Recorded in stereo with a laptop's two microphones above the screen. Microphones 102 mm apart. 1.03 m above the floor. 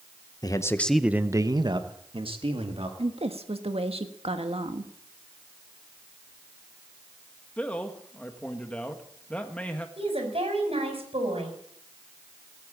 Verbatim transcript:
They had succeeded in digging it up and stealing about. And this was the way she got along. Still, I pointed out, that may have... He's a very nice boy.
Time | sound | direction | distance
0.4 | a man speaking | 40° left (ahead or behind) | 0.9 m
3.0 | a woman speaking | 75° right (ahead or behind) | 1.6 m
7.6 | a man speaking | 10° left (ahead or behind) | 1.4 m
10.0 | a woman speaking | 70° right (ahead or behind) | 6 m